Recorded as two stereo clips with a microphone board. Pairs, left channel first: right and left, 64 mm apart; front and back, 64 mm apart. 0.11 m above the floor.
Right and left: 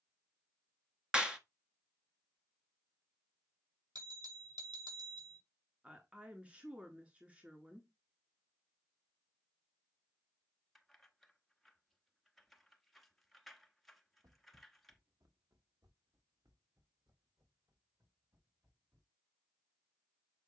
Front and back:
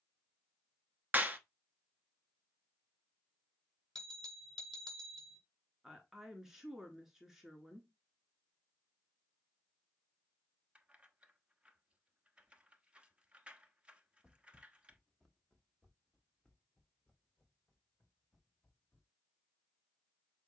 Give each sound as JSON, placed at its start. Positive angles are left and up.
{"t": 1.1, "sound": "a clap", "azimuth_deg": 155, "distance_m": 1.0}
{"t": 4.0, "sound": "a bell", "azimuth_deg": 80, "distance_m": 5.5}
{"t": 5.8, "sound": "a woman speaking", "azimuth_deg": 110, "distance_m": 1.4}
{"t": 10.8, "sound": "keys jangling", "azimuth_deg": -170, "distance_m": 0.9}
{"t": 14.2, "sound": "footsteps", "azimuth_deg": 105, "distance_m": 0.8}